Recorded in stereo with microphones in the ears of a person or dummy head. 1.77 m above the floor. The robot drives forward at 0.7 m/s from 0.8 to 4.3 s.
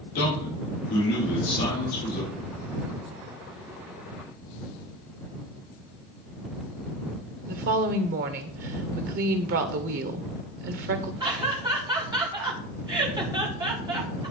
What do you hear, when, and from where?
0.1 s a man speaking: 75° left (ahead or behind), 5 m; by 2.3 s 65° left (ahead or behind), 5.5 m
7.5 s a woman speaking: 50° right (ahead or behind), 0.8 m
11.2 s laughter: 20° right (ahead or behind), 1.7 m